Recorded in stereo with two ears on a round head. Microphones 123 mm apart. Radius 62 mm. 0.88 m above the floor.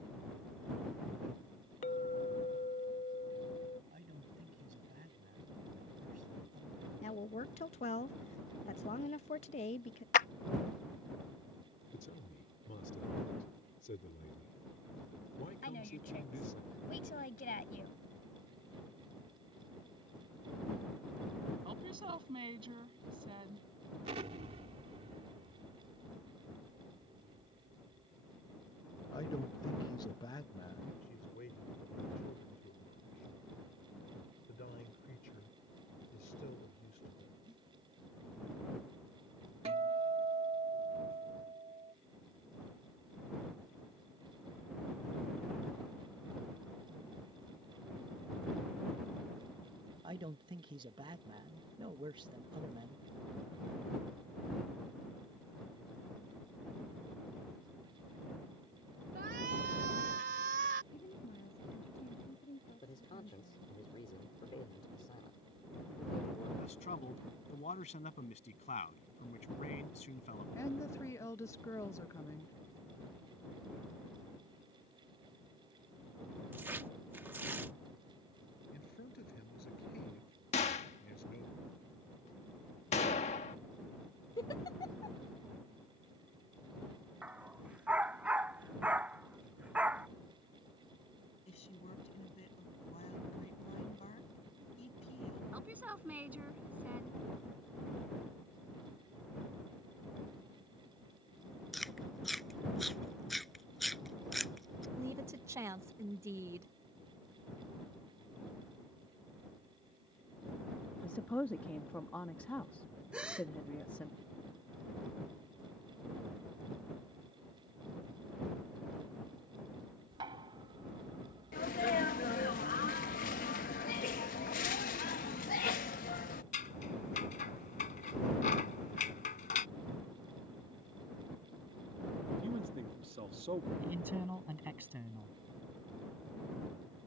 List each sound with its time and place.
1.8 s a clink: 55° left (ahead or behind)
3.9 s a man speaking: 60° right (ahead or behind)
7.0 s a woman speaking: 50° left (ahead or behind)
10.1 s a clap: 60° left (ahead or behind)
11.9 s a man speaking: 60° left (ahead or behind)
15.6 s a woman speaking: 60° left (ahead or behind)
21.6 s a woman speaking: 40° right (ahead or behind)
24.1 s an explosion: 45° right (ahead or behind)
29.1 s a man speaking: 30° left (ahead or behind)
31.0 s a man speaking: 75° left (ahead or behind)
37.5 s a snare drum: 5° right (ahead or behind)
39.6 s a guitar: 40° right (ahead or behind)
50.0 s a man speaking: 35° right (ahead or behind)
59.1 s a shout: 75° right (ahead or behind)
60.9 s a woman speaking: 50° left (ahead or behind)
62.8 s a man speaking: 40° left (ahead or behind)
66.6 s a man speaking: 50° left (ahead or behind)
70.5 s a woman speaking: 20° left (ahead or behind)
76.5 s tearing paper: 15° right (ahead or behind)
78.7 s a man speaking: 80° left
80.5 s a gunshot: 50° left (ahead or behind)
84.4 s a giggle: 30° left (ahead or behind)
87.2 s a dog barking: 10° right (ahead or behind)
91.5 s a woman speaking: 45° left (ahead or behind)
95.5 s a woman speaking: 10° right (ahead or behind)
101.7 s chewing: centre (ahead or behind)
105.0 s a woman speaking: 20° right (ahead or behind)
111.0 s a woman speaking: 10° left (ahead or behind)
113.1 s a gasp: 10° right (ahead or behind)
120.1 s knocking: 30° right (ahead or behind)
121.5 s a sneeze: 65° left (ahead or behind)
126.5 s scissors: 60° left (ahead or behind)
132.4 s a man speaking: 40° right (ahead or behind)
133.8 s a man speaking: 15° right (ahead or behind)